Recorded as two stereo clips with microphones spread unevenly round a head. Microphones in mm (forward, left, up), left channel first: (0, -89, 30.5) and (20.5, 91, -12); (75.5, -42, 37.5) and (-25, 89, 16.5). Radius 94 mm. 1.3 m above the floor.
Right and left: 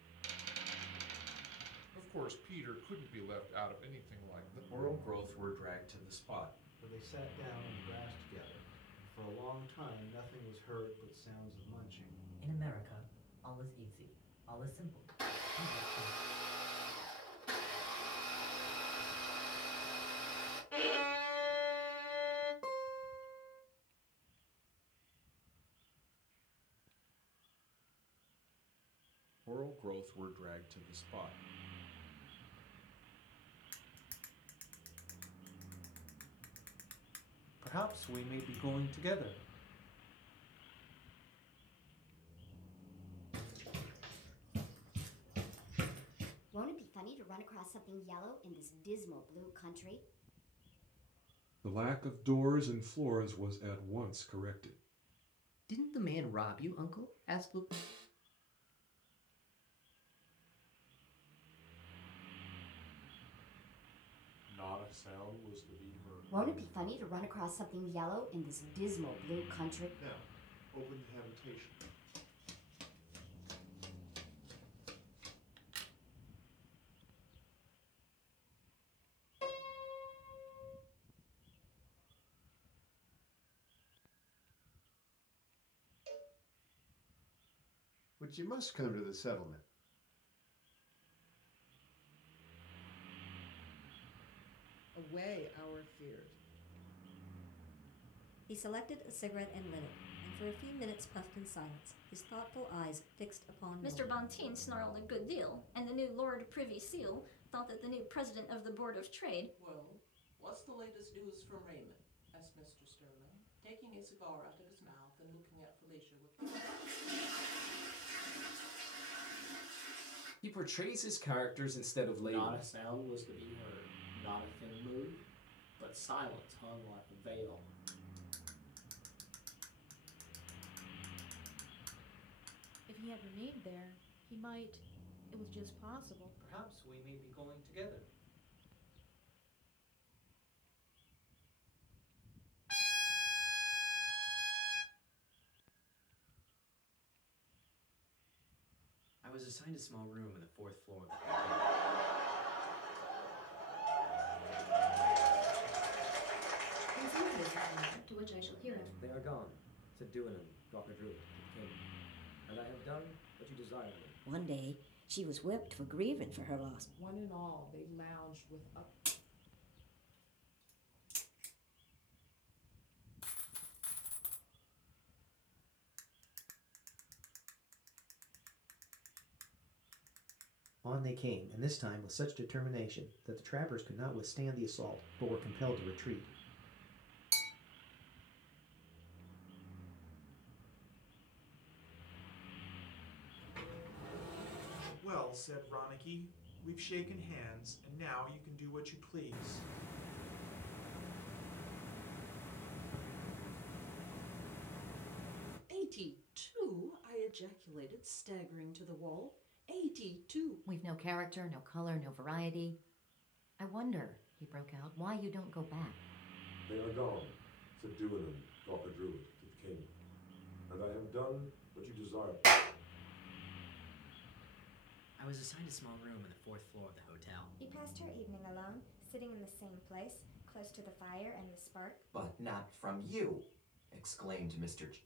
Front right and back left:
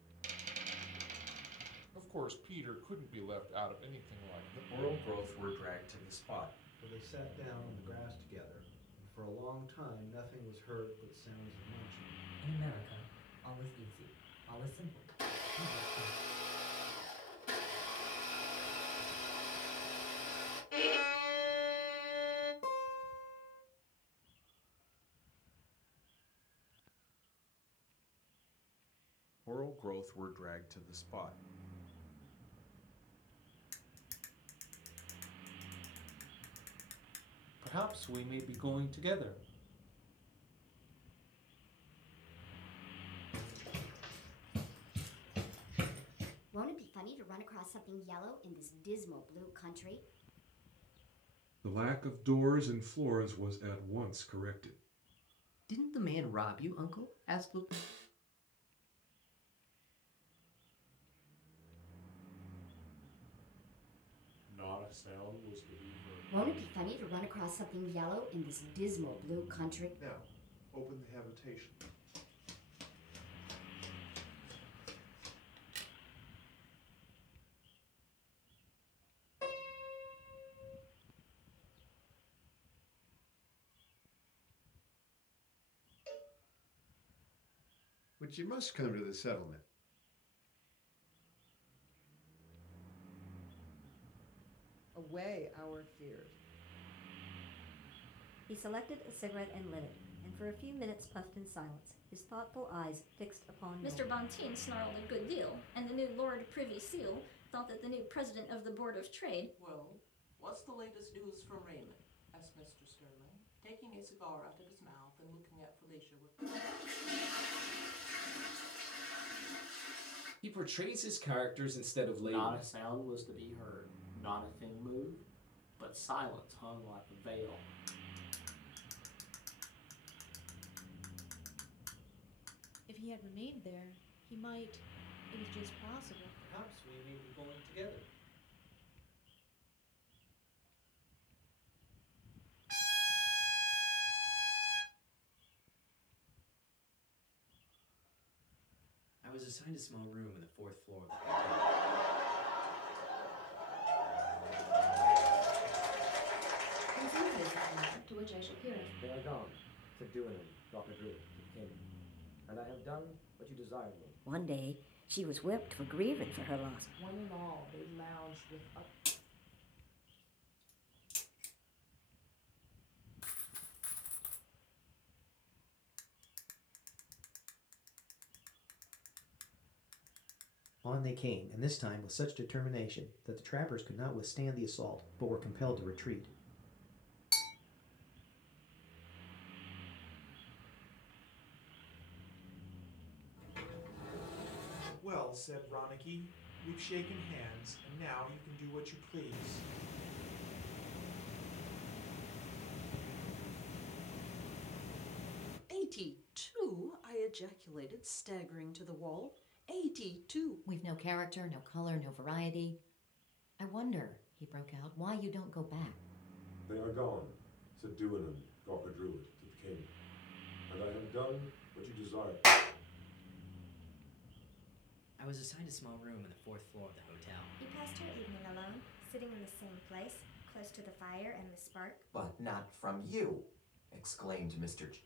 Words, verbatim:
Of course, Peter couldn't be left out of anything like that. The oral growth were dragged to the spot, where they sat down on the grass together. For a long time, nothing was heard but sounds of munching. In America, all is easy, all is simple. Oral growth were dragged to the spot. Perhaps we may be going together. Won't it be funny to run across something yellow in this dismal blue country? The lack of doors and floors was at once corrected. Didn't the man rob you, Uncle? asked Luke. Not a sound was to be heard. Won't it be funny to run across something yellow in this dismal blue country? Now, open the habitation. But you must come to the settlement. Away our fears. He selected a cigarette and lit it, and for a few minutes puffed in silence, his thoughtful eyes fixed upon Mister Bonteen snarled a good deal, and the new Lord Privy Seal thought that the new president of the Board of Trade... Well, what's the latest news from Raymond? asked Mister Sterling, taking a cigar out of his mouth and looking at Felicia with... He portrays his characters instead of labels. Not a sound was to be heard. Not a thing moved, but silence hung like a veil. If he had remained there, he might, it was just possible. Perhaps we may be going together. I was assigned a small room on the fourth floor of the hotel. To which I shall hear it. They are gone, said Duanan, Doctor Drew, to the king, and I have done what you desired me. One day, she was whipped for grieving for her loss. One and all, they lounged with up. On they came, and this time with such determination that the trappers could not withstand the assault, but were compelled to retreat. Well, said Ronicky, we've shaken hands, and now you can do what you please. Eighty-two, I ejaculated, staggering to the wall. Eighty-two. We've no character, no color, no variety. I wonder, he broke out, why you don't go back. They are gone, said Duanan, Doctor Druid, to the king, and I have done what you desired. I was assigned a small room on the fourth floor of the hotel. He passed her evening alone, sitting in the same place, close to the fire and the spark. But not from you, exclaimed Mister Ch-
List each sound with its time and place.
0.2 s a rattle: 80° left, 0.8 m
1.9 s a man speaking: 80° left, 0.9 m
4.7 s a man speaking: 20° left, 2.5 m
6.8 s a man speaking: 165° right, 1.5 m
12.4 s a man speaking: 5° left, 3 m
15.1 s a blender: 10° right, 2.5 m
20.7 s a violin: 15° right, 0.8 m
22.6 s a guitar: 5° right, 1.0 m
29.5 s a man speaking: 20° left, 0.6 m
33.7 s cutlery clinking: 30° right, 0.7 m
37.6 s a man speaking: 175° right, 0.8 m
43.3 s running footsteps: 20° left, 2.5 m; by 46.3 s 60° left, 1.5 m
46.5 s a woman speaking: 40° right, 0.8 m
51.6 s a man speaking: 150° left, 0.5 m
55.7 s a man speaking: 55° right, 0.8 m
57.7 s a snare drum: 150° left, 0.9 m
64.5 s a man speaking: 170° left, 1.5 m
66.3 s a woman speaking: 155° left, 1.1 m
70.0 s a man speaking: 20° left, 2.5 m
71.8 s footsteps: 145° right, 1.6 m; by 75.4 s 15° left, 2.5 m
75.6 s a crack: 85° left, 0.8 m
79.4 s a piano: 115° right, 1.3 m
86.1 s a cowbell: 20° left, 1.0 m
88.2 s a man speaking: 25° right, 0.8 m
95.0 s a woman speaking: 145° right, 0.7 m
98.5 s a woman speaking: 150° right, 0.6 m
103.8 s a woman speaking: 85° right, 0.9 m
109.6 s a woman speaking: 25° left, 3 m
116.4 s a toilet flushing: 35° left, 2.5 m
120.4 s a man speaking: 170° right, 0.8 m
122.2 s a man speaking: 30° left, 2.5 m
127.9 s cutlery clinking: 15° left, 0.8 m
132.9 s a woman speaking: straight ahead, 0.7 m
136.4 s a man speaking: straight ahead, 2 m
142.7 s a trumpet: 175° left, 1.6 m
149.2 s a man speaking: 10° right, 1.5 m
151.1 s laughter: straight ahead, 2.5 m
156.9 s a woman speaking: 135° right, 1.7 m
159.0 s a man speaking: 135° right, 0.9 m
164.3 s a woman speaking: 55° left, 0.5 m
167.0 s a woman speaking: 150° right, 0.6 m
169.1 s a crack: straight ahead, 2.5 m
173.2 s a dropped coin: 60° right, 1.1 m
176.0 s cutlery clinking: 5° left, 0.6 m
180.8 s a man speaking: 10° left, 0.5 m
187.3 s a bell: 25° left, 1.3 m
193.4 s a sliding door: 5° right, 2.5 m
195.0 s a man speaking: 115° right, 1.3 m
199.3 s a hiss: 10° right, 0.6 m
205.7 s a woman speaking: 40° left, 0.9 m
210.7 s a woman speaking: 5° left, 0.8 m
216.7 s a man speaking: 10° left, 2.5 m
222.4 s a clap: 35° left, 1.9 m
225.2 s a man speaking: 90° right, 0.7 m
227.6 s a woman speaking: 30° right, 0.9 m
232.1 s a man speaking: 15° left, 2.5 m